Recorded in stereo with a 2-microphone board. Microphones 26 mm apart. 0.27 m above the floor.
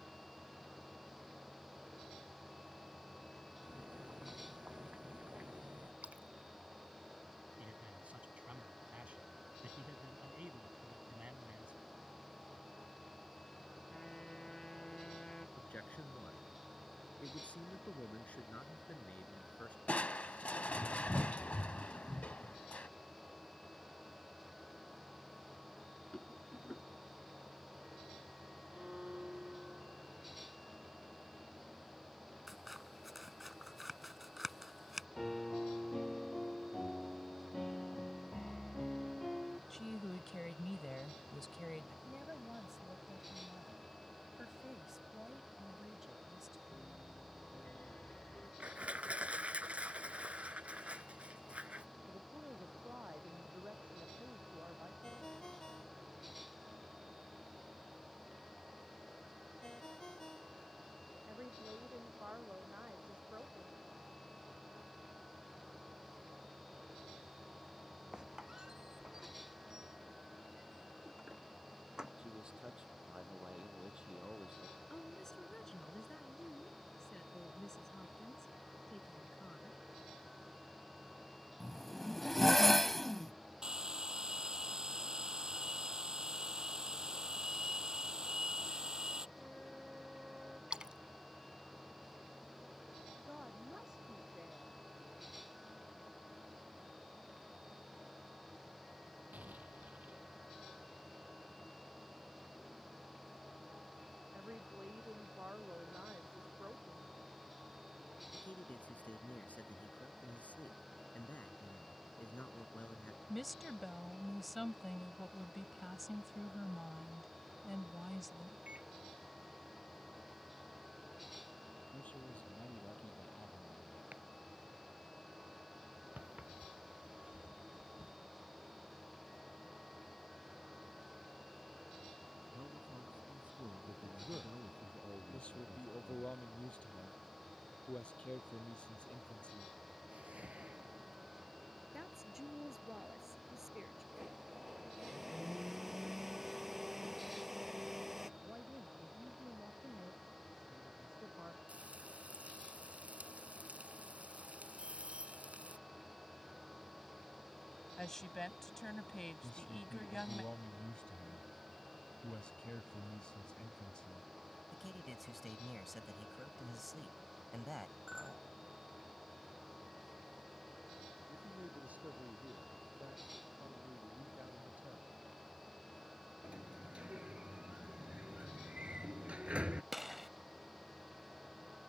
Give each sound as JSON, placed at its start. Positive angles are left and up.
{"t": 3.6, "sound": "boiling", "side_deg": -55}
{"t": 6.0, "sound": "a splash", "side_deg": -65}
{"t": 7.6, "sound": "a man speaking", "side_deg": -60}
{"t": 13.9, "sound": "a trumpet", "side_deg": 20}
{"t": 15.6, "sound": "a man speaking", "side_deg": 55}
{"t": 19.9, "sound": "crushing", "side_deg": 60}
{"t": 26.1, "sound": "a rattle", "side_deg": 20}
{"t": 28.7, "sound": "a violin", "side_deg": -35}
{"t": 32.5, "sound": "scissors", "side_deg": -10}
{"t": 35.2, "sound": "a piano", "side_deg": 5}
{"t": 39.7, "sound": "a woman speaking", "side_deg": 10}
{"t": 42.0, "sound": "a woman speaking", "side_deg": -15}
{"t": 46.7, "sound": "a piano", "side_deg": 70}
{"t": 48.6, "sound": "crushing", "side_deg": -55}
{"t": 52.1, "sound": "a woman speaking", "side_deg": -60}
{"t": 55.0, "sound": "a ringtone", "side_deg": 25}
{"t": 61.2, "sound": "a woman speaking", "side_deg": -55}
{"t": 68.1, "sound": "a squeak", "side_deg": -20}
{"t": 72.2, "sound": "a man speaking", "side_deg": -35}
{"t": 74.9, "sound": "a woman speaking", "side_deg": 15}
{"t": 81.6, "sound": "a zipper", "side_deg": 10}
{"t": 83.6, "sound": "a bell", "side_deg": -30}
{"t": 89.4, "sound": "a flute", "side_deg": -15}
{"t": 90.7, "sound": "a splash", "side_deg": -35}
{"t": 93.2, "sound": "a woman speaking", "side_deg": -25}
{"t": 99.3, "sound": "an explosion", "side_deg": -80}
{"t": 104.3, "sound": "a woman speaking", "side_deg": -50}
{"t": 108.3, "sound": "a man speaking", "side_deg": 70}
{"t": 113.3, "sound": "a woman speaking", "side_deg": -5}
{"t": 118.7, "sound": "a microwave", "side_deg": -45}
{"t": 121.9, "sound": "a man speaking", "side_deg": 60}
{"t": 124.1, "sound": "chopping", "side_deg": -60}
{"t": 126.2, "sound": "footsteps", "side_deg": -65}
{"t": 132.5, "sound": "a man speaking", "side_deg": -65}
{"t": 133.9, "sound": "a man speaking", "side_deg": -70}
{"t": 135.3, "sound": "a man speaking", "side_deg": 45}
{"t": 140.1, "sound": "a whoosh", "side_deg": -60}
{"t": 141.9, "sound": "a woman speaking", "side_deg": -15}
{"t": 144.1, "sound": "a blender", "side_deg": -10}
{"t": 148.4, "sound": "a man speaking", "side_deg": -30}
{"t": 151.7, "sound": "frying", "side_deg": -70}
{"t": 154.8, "sound": "a bell", "side_deg": -50}
{"t": 158.0, "sound": "a woman speaking", "side_deg": 15}
{"t": 159.4, "sound": "a man speaking", "side_deg": 35}
{"t": 164.7, "sound": "a man speaking", "side_deg": 0}
{"t": 168.1, "sound": "a clink", "side_deg": -5}
{"t": 171.3, "sound": "a man speaking", "side_deg": -70}
{"t": 176.4, "sound": "a sliding door", "side_deg": -50}
{"t": 179.9, "sound": "a gunshot", "side_deg": -10}